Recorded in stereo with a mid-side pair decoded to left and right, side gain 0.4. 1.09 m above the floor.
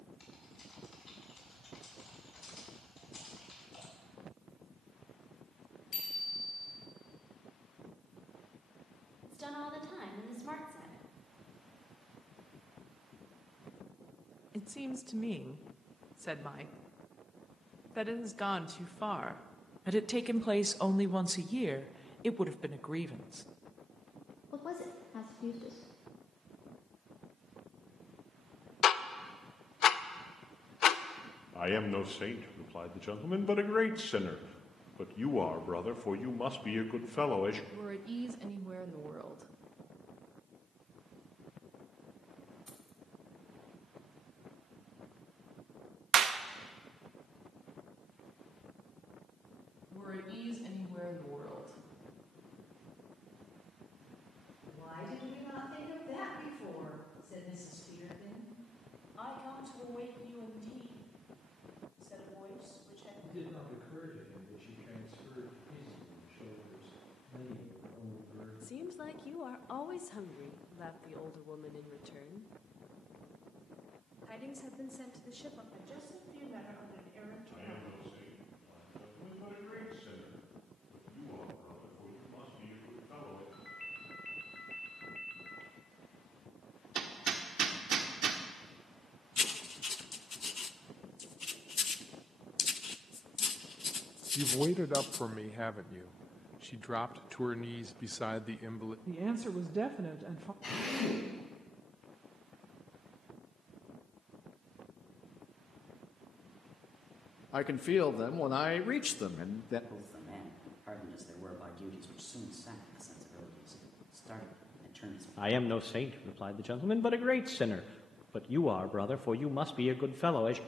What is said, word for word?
It's done all the time in the Smart Set. It seems to me, said Mike, that it has gone too far. Had it taken place only once a year, it would have been a grievance. What was it? asked Eustace. I am no saint, replied the gentleman, but a great sinner. But you are, brother, for you must be a good fellow as you were at ease anywhere in the world. Were at ease anywhere in the world. Why did we not think of that before? Said Missus Peterkin. I come to awaken you indeed, said a voice which had... It did not occur to him that she transferred his shoulders many old birds. Seems like you are always hungry, laughed the older woman in return. Tidings have been sent to the ship of Majestic Fiametta on an errand to I am no saint, but a great sinner. But you are, brother, for you must be a good fellow. You've waited up for me, haven't you? She dropped to her knees beside the invalid. The answer was definite and I can feel them when I reach them, and that both the men, hardened as they were by duties which soon sapped the sensibilities, started and turned his... I am no saint, replied the gentleman, but a great sinner. But you are, brother, for you must be a good fellow as...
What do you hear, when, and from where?
0.2 s typing on a keyboard: 40° left, 7.5 m
5.9 s a bicycle bell: 55° left, 7 m
9.2 s a woman speaking: straight ahead, 4 m
14.5 s a woman speaking: straight ahead, 0.8 m
19.9 s a woman speaking: 5° right, 0.7 m
24.5 s a woman speaking: 60° left, 1.4 m
28.8 s ticking: 65° left, 0.6 m
31.6 s a man speaking: 35° left, 1.2 m
37.7 s a woman speaking: 40° right, 0.8 m
42.7 s keys jangling: 5° left, 2 m
46.1 s a clap: 60° right, 0.7 m
49.9 s a woman speaking: 35° left, 5.5 m
54.7 s a woman speaking: 60° left, 5 m
59.2 s a woman speaking: 35° left, 5 m
63.2 s a man speaking: 40° left, 6.5 m
68.6 s a woman speaking: 60° left, 0.8 m
74.3 s a woman speaking: 10° left, 2 m
75.7 s a woman speaking: 50° right, 3.5 m
77.5 s a man speaking: 60° left, 7 m
83.5 s a ringtone: 30° left, 2.5 m
87.0 s hammering: 65° right, 1.5 m
89.4 s writing: 50° left, 0.5 m
94.3 s a man speaking: 5° left, 0.5 m
99.1 s a woman speaking: 30° right, 0.7 m
100.6 s a drill: 60° left, 8 m
107.5 s a man speaking: 60° left, 0.6 m
109.9 s a man speaking: 5° right, 3 m
115.4 s a man speaking: 35° left, 0.6 m